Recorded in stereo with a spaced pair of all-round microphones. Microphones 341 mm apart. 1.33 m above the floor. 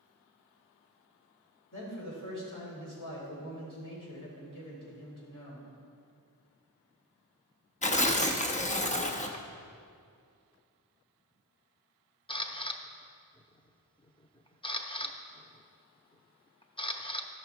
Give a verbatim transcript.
Then for the first time in his life, a woman's nature had been given to him to know.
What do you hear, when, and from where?
1.7 s a man speaking: 65° left (ahead or behind), 4.5 m
7.8 s tearing paper: 20° left (ahead or behind), 0.7 m
12.3 s a camera shutter: 15° left (ahead or behind), 0.5 m